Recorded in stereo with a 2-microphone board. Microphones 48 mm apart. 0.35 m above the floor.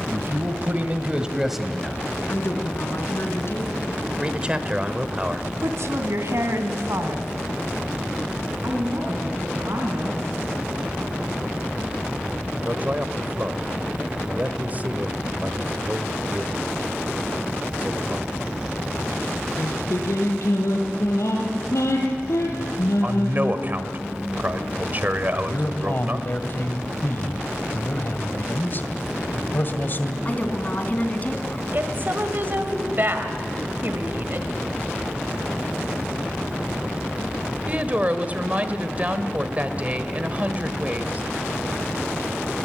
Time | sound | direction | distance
0.1 | a man speaking | 55° right (ahead or behind) | 1.7 m
2.3 | a woman speaking | 60° left (ahead or behind) | 4 m
4.2 | a man speaking | 20° right (ahead or behind) | 1.2 m
5.6 | a woman speaking | 65° right (ahead or behind) | 2.5 m
8.6 | a woman speaking | 60° right (ahead or behind) | 3.5 m
12.7 | a man speaking | 35° right (ahead or behind) | 1.0 m
19.6 | singing | 75° left (ahead or behind) | 4.5 m
23.0 | a man speaking | 40° right (ahead or behind) | 1.3 m
25.3 | a man speaking | 40° left (ahead or behind) | 2 m
30.2 | a woman speaking | 30° left (ahead or behind) | 3 m
31.7 | a woman speaking | 45° right (ahead or behind) | 1.8 m
37.7 | a woman speaking | 30° right (ahead or behind) | 1.6 m